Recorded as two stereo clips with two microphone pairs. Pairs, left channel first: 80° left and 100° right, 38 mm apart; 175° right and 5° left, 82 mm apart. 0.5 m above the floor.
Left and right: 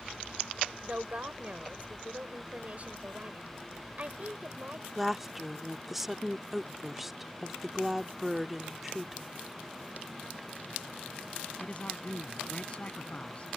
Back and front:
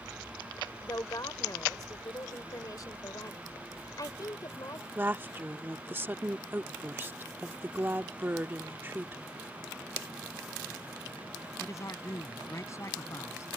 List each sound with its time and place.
0.8 s a woman speaking: 145° right
5.0 s a woman speaking: 25° right
11.6 s a man speaking: 135° left